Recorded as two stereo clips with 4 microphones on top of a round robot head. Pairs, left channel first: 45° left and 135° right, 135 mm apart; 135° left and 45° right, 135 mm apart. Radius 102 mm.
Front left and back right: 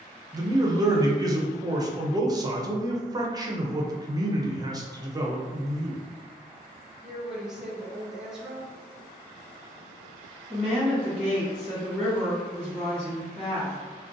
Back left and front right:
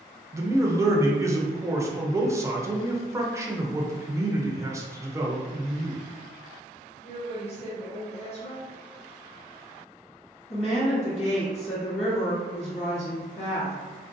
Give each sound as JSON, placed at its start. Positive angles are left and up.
{"t": 0.3, "sound": "a man speaking", "azimuth_deg": -100, "distance_m": 0.6}
{"t": 7.0, "sound": "a woman speaking", "azimuth_deg": 140, "distance_m": 1.2}
{"t": 10.5, "sound": "a woman speaking", "azimuth_deg": 125, "distance_m": 1.6}